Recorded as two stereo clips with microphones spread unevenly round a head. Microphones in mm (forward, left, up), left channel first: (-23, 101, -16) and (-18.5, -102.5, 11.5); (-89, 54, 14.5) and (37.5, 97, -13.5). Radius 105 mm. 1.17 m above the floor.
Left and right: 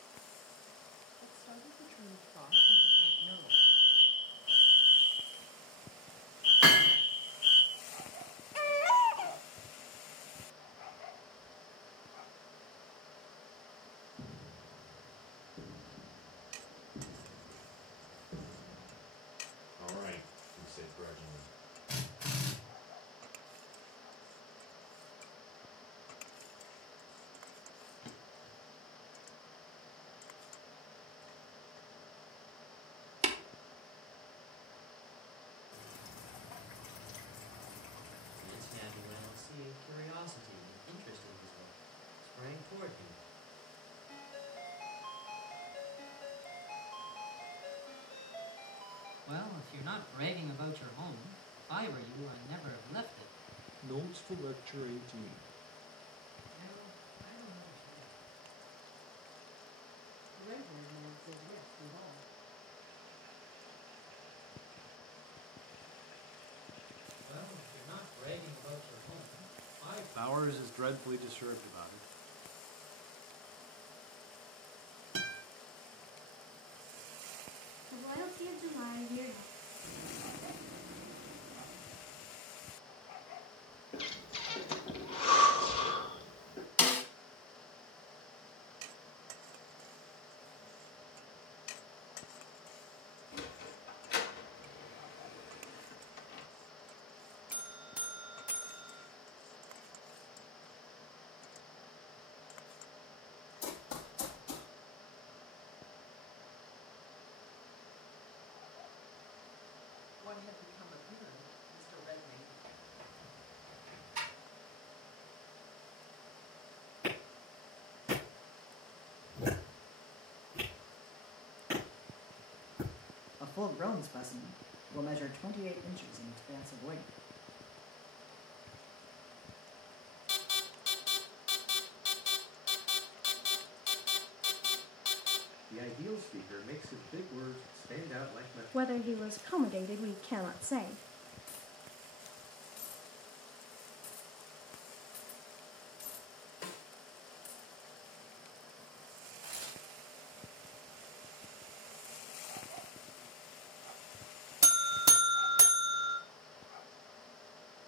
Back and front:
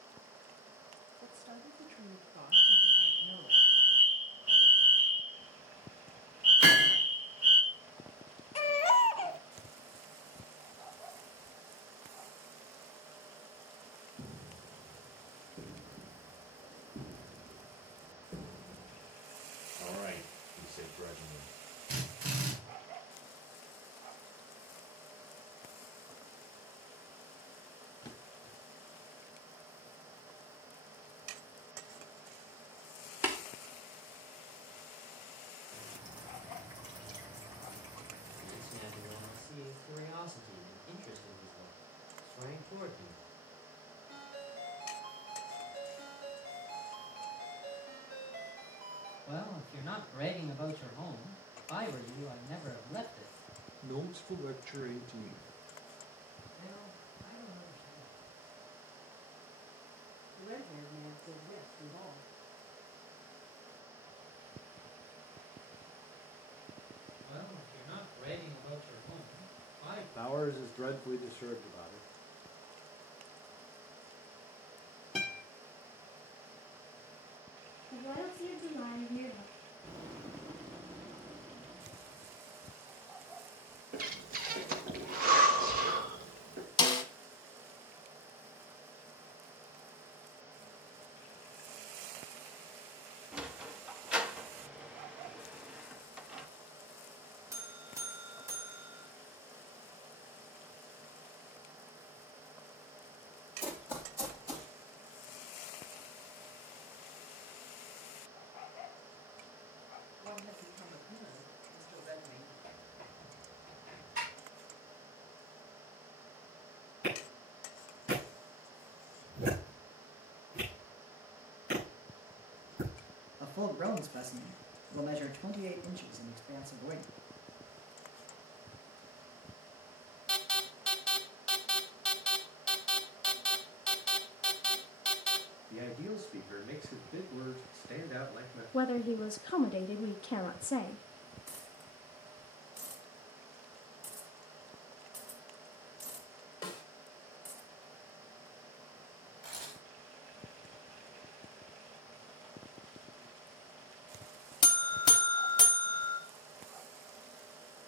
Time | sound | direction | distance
1.2 | a woman speaking | 40° left | 2 m
2.5 | a fire alarm | 90° left | 2.5 m
6.6 | hammering | 5° left | 5 m
8.6 | a baby crying | 155° left | 0.9 m
14.2 | footsteps | straight ahead | 3.5 m
19.8 | a man speaking | 15° left | 3 m
21.9 | a drill | 10° left | 3 m
28.0 | a drawer | 150° left | 1.5 m
33.2 | tapping | 65° right | 0.9 m
35.7 | dripping | 70° left | 2 m
38.4 | a man speaking | 45° right | 2.5 m
44.1 | a ringtone | straight ahead | 2 m
49.3 | a man speaking | 75° right | 1.6 m
53.8 | a man speaking | 25° right | 0.9 m
56.5 | a man speaking | 45° right | 5.5 m
60.4 | a woman speaking | 35° right | 1.5 m
67.2 | a man speaking | 15° right | 4 m
70.2 | a man speaking | 80° right | 0.6 m
75.2 | a guitar | 60° right | 1.2 m
77.9 | a woman speaking | 80° right | 1.6 m
79.8 | an explosion | 60° right | 0.9 m
83.9 | breathing | 25° left | 1.3 m
86.8 | a snare drum | straight behind | 1.2 m
93.3 | a sliding door | 90° left | 0.8 m
97.5 | a buzzer | 45° right | 0.9 m
103.6 | running footsteps | 105° left | 2.5 m
110.2 | a woman speaking | 10° left | 7 m
112.6 | a squeak | 30° right | 2 m
117.0 | a clap | 10° right | 7 m
123.4 | a man speaking | 15° left | 1.4 m
130.3 | an alarm | 105° left | 1.7 m
135.7 | a man speaking | 5° right | 1.5 m
138.7 | a woman speaking | straight behind | 0.6 m
141.5 | a dropped coin | 90° left | 3.5 m
146.6 | a snare drum | 145° left | 1.4 m
149.4 | a camera shutter | 20° right | 4 m
154.6 | a buzzer | 150° right | 0.9 m